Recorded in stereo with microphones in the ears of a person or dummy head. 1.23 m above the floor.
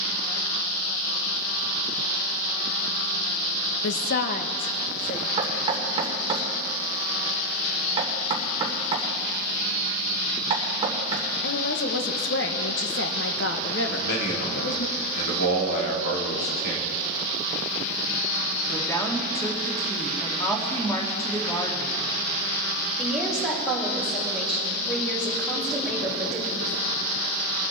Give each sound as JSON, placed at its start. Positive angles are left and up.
{"t": 3.8, "sound": "a woman speaking", "side_deg": 70, "distance_m": 0.6}
{"t": 5.4, "sound": "knocking", "side_deg": -25, "distance_m": 2.5}
{"t": 11.4, "sound": "a woman speaking", "side_deg": 65, "distance_m": 1.4}
{"t": 13.9, "sound": "a man speaking", "side_deg": 70, "distance_m": 3.5}
{"t": 18.7, "sound": "a woman speaking", "side_deg": 15, "distance_m": 2.0}
{"t": 23.0, "sound": "a woman speaking", "side_deg": 5, "distance_m": 4.0}